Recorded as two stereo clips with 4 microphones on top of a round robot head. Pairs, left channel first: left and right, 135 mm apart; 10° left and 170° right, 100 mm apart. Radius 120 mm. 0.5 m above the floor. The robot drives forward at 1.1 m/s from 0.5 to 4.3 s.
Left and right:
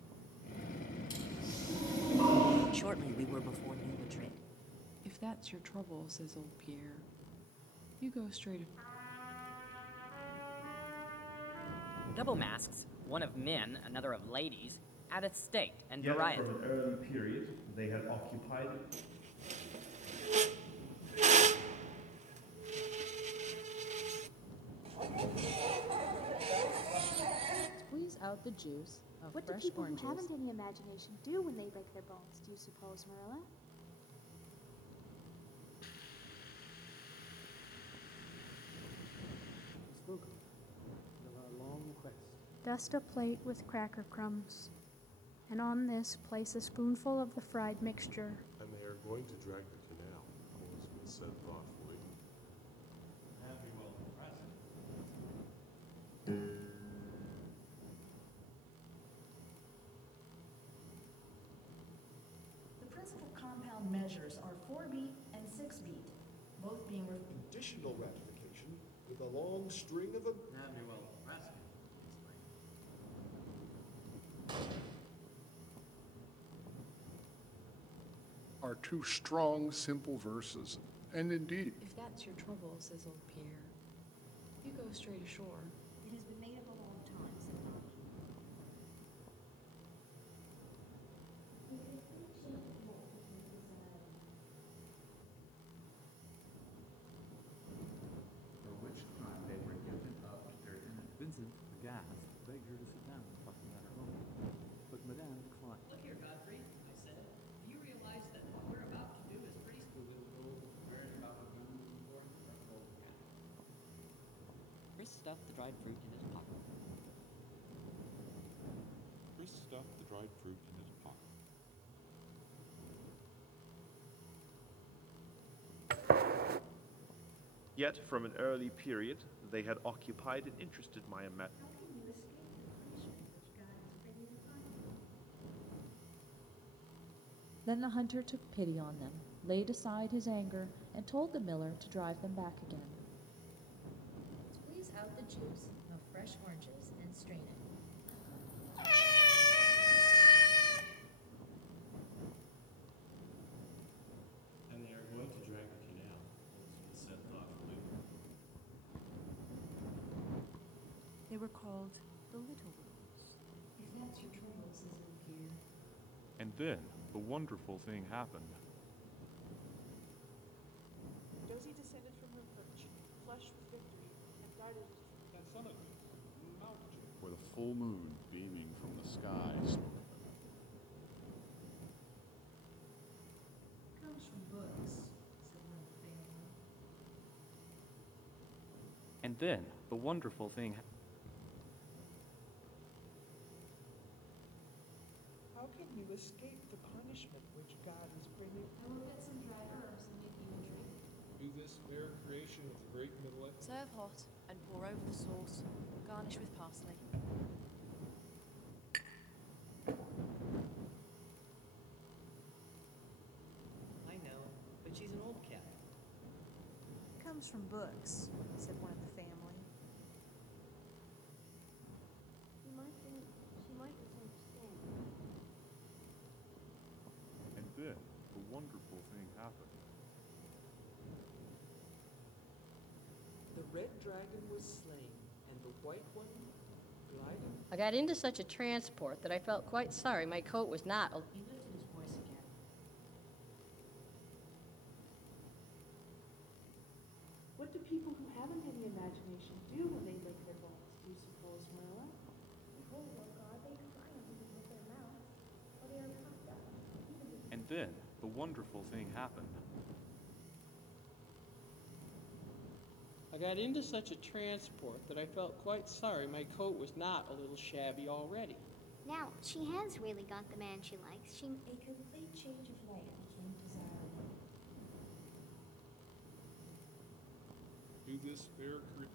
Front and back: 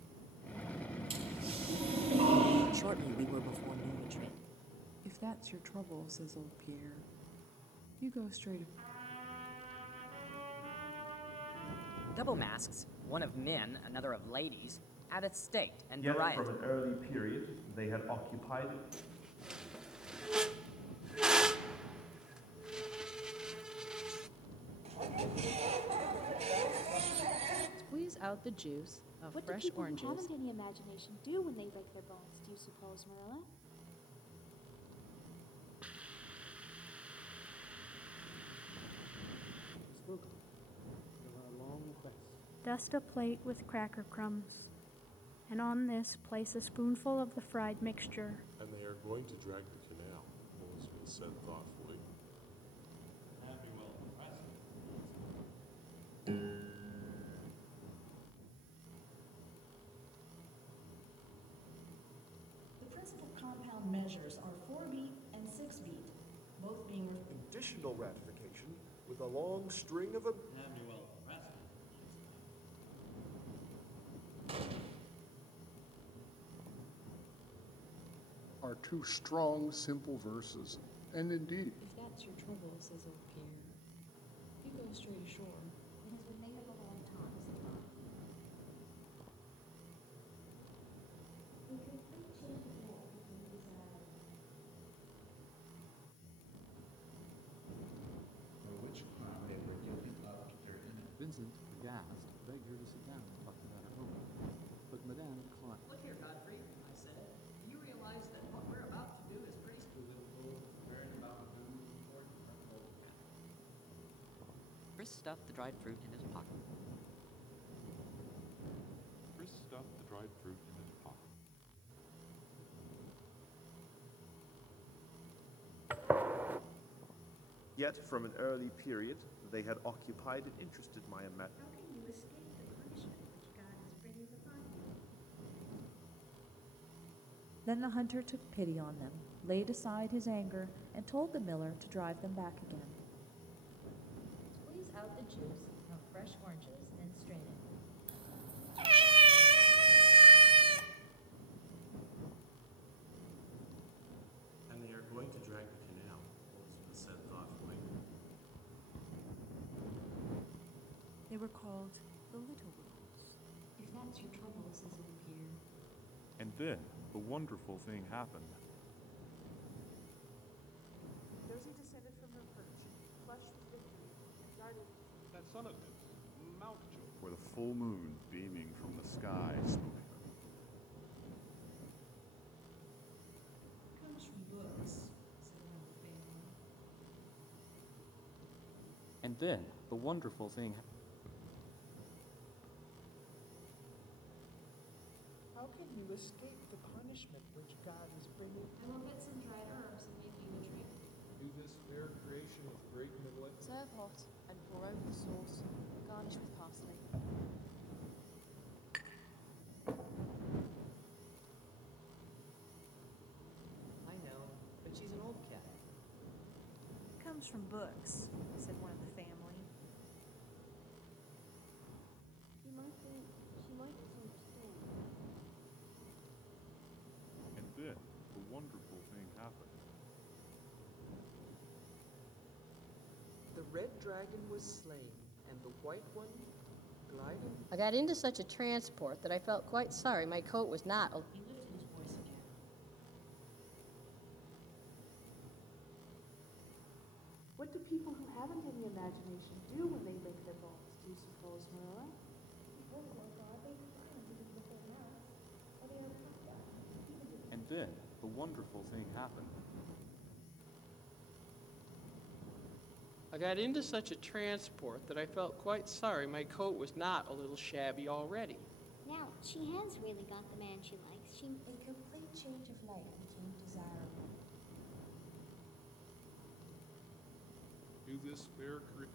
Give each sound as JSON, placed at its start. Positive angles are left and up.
{"t": 1.1, "sound": "a toilet flushing", "azimuth_deg": 155, "distance_m": 10.0}
{"t": 2.7, "sound": "a man speaking", "azimuth_deg": 170, "distance_m": 0.7}
{"t": 5.0, "sound": "a woman speaking", "azimuth_deg": -170, "distance_m": 1.3}
{"t": 8.8, "sound": "a trumpet", "azimuth_deg": 165, "distance_m": 8.0}
{"t": 12.2, "sound": "a man speaking", "azimuth_deg": 30, "distance_m": 0.7}
{"t": 16.0, "sound": "a man speaking", "azimuth_deg": 75, "distance_m": 4.0}
{"t": 18.9, "sound": "a squeak", "azimuth_deg": -90, "distance_m": 0.6}
{"t": 24.9, "sound": "a squeak", "azimuth_deg": -145, "distance_m": 1.6}
{"t": 27.8, "sound": "a woman speaking", "azimuth_deg": 110, "distance_m": 0.7}
{"t": 29.3, "sound": "a woman speaking", "azimuth_deg": 30, "distance_m": 1.2}
{"t": 35.8, "sound": "a hiss", "azimuth_deg": 110, "distance_m": 2.0}
{"t": 39.9, "sound": "a man speaking", "azimuth_deg": 35, "distance_m": 1.3}
{"t": 42.6, "sound": "a woman speaking", "azimuth_deg": 55, "distance_m": 0.7}
{"t": 48.6, "sound": "a man speaking", "azimuth_deg": 150, "distance_m": 1.9}
{"t": 53.4, "sound": "a man speaking", "azimuth_deg": 160, "distance_m": 6.0}
{"t": 56.3, "sound": "a piano", "azimuth_deg": 155, "distance_m": 3.5}
{"t": 62.8, "sound": "a woman speaking", "azimuth_deg": 180, "distance_m": 5.0}
{"t": 67.3, "sound": "a man speaking", "azimuth_deg": 120, "distance_m": 1.9}
{"t": 70.5, "sound": "a man speaking", "azimuth_deg": 25, "distance_m": 6.0}
{"t": 74.5, "sound": "a gunshot", "azimuth_deg": -150, "distance_m": 2.5}
{"t": 78.6, "sound": "a man speaking", "azimuth_deg": 0, "distance_m": 1.0}
{"t": 81.8, "sound": "a woman speaking", "azimuth_deg": -5, "distance_m": 2.5}
{"t": 86.0, "sound": "a woman speaking", "azimuth_deg": -50, "distance_m": 4.5}
{"t": 91.7, "sound": "a woman speaking", "azimuth_deg": 95, "distance_m": 9.5}
{"t": 98.6, "sound": "a man speaking", "azimuth_deg": 165, "distance_m": 10.0}
{"t": 101.2, "sound": "a man speaking", "azimuth_deg": 155, "distance_m": 1.2}
{"t": 105.9, "sound": "a man speaking", "azimuth_deg": 65, "distance_m": 7.5}
{"t": 110.0, "sound": "a man speaking", "azimuth_deg": 45, "distance_m": 9.0}
{"t": 115.0, "sound": "a man speaking", "azimuth_deg": 90, "distance_m": 0.9}
{"t": 119.4, "sound": "a man speaking", "azimuth_deg": -70, "distance_m": 1.3}
{"t": 125.9, "sound": "a gunshot", "azimuth_deg": -95, "distance_m": 0.6}
{"t": 127.8, "sound": "a man speaking", "azimuth_deg": -15, "distance_m": 0.7}
{"t": 131.6, "sound": "a woman speaking", "azimuth_deg": 100, "distance_m": 9.0}
{"t": 137.7, "sound": "a woman speaking", "azimuth_deg": -130, "distance_m": 0.9}
{"t": 144.5, "sound": "a woman speaking", "azimuth_deg": -90, "distance_m": 3.0}
{"t": 148.1, "sound": "a cat meowing", "azimuth_deg": 155, "distance_m": 1.8}
{"t": 154.7, "sound": "a man speaking", "azimuth_deg": 125, "distance_m": 6.0}
{"t": 158.6, "sound": "footsteps", "azimuth_deg": 25, "distance_m": 3.5}
{"t": 161.3, "sound": "a woman speaking", "azimuth_deg": -145, "distance_m": 0.7}
{"t": 163.8, "sound": "a woman speaking", "azimuth_deg": 105, "distance_m": 7.0}
{"t": 166.4, "sound": "a man speaking", "azimuth_deg": -20, "distance_m": 0.7}
{"t": 171.5, "sound": "a woman speaking", "azimuth_deg": -50, "distance_m": 2.0}
{"t": 175.2, "sound": "a man speaking", "azimuth_deg": 110, "distance_m": 1.9}
{"t": 177.2, "sound": "a man speaking", "azimuth_deg": 60, "distance_m": 0.8}
{"t": 184.0, "sound": "a woman speaking", "azimuth_deg": 175, "distance_m": 8.5}
{"t": 189.2, "sound": "a man speaking", "azimuth_deg": 15, "distance_m": 1.0}
{"t": 190.9, "sound": "footsteps", "azimuth_deg": 110, "distance_m": 10.0}
{"t": 195.6, "sound": "a woman speaking", "azimuth_deg": 45, "distance_m": 2.5}
{"t": 198.8, "sound": "a woman speaking", "azimuth_deg": 150, "distance_m": 6.5}
{"t": 201.4, "sound": "a man speaking", "azimuth_deg": -50, "distance_m": 1.9}
{"t": 203.6, "sound": "a woman speaking", "azimuth_deg": 0, "distance_m": 1.1}
{"t": 207.1, "sound": "a cupboard door", "azimuth_deg": -105, "distance_m": 2.0}
{"t": 208.9, "sound": "tapping", "azimuth_deg": -90, "distance_m": 2.5}
{"t": 214.0, "sound": "a man speaking", "azimuth_deg": -120, "distance_m": 3.0}
{"t": 217.2, "sound": "a woman speaking", "azimuth_deg": 50, "distance_m": 1.2}
{"t": 222.6, "sound": "a woman speaking", "azimuth_deg": -175, "distance_m": 1.4}
{"t": 227.6, "sound": "a man speaking", "azimuth_deg": -45, "distance_m": 1.0}
{"t": 233.5, "sound": "a woman speaking", "azimuth_deg": 140, "distance_m": 1.9}
{"t": 237.7, "sound": "a woman speaking", "azimuth_deg": -170, "distance_m": 0.7}
{"t": 241.3, "sound": "a man speaking", "azimuth_deg": 175, "distance_m": 5.5}
{"t": 247.6, "sound": "a woman speaking", "azimuth_deg": 60, "distance_m": 2.5}
{"t": 252.8, "sound": "a woman speaking", "azimuth_deg": 170, "distance_m": 4.0}
{"t": 257.5, "sound": "a man speaking", "azimuth_deg": 10, "distance_m": 1.4}
{"t": 263.3, "sound": "a woman speaking", "azimuth_deg": 100, "distance_m": 1.1}
{"t": 269.1, "sound": "a woman speaking", "azimuth_deg": -5, "distance_m": 1.6}
{"t": 271.7, "sound": "a woman speaking", "azimuth_deg": 135, "distance_m": 4.0}
{"t": 278.1, "sound": "a man speaking", "azimuth_deg": -85, "distance_m": 1.5}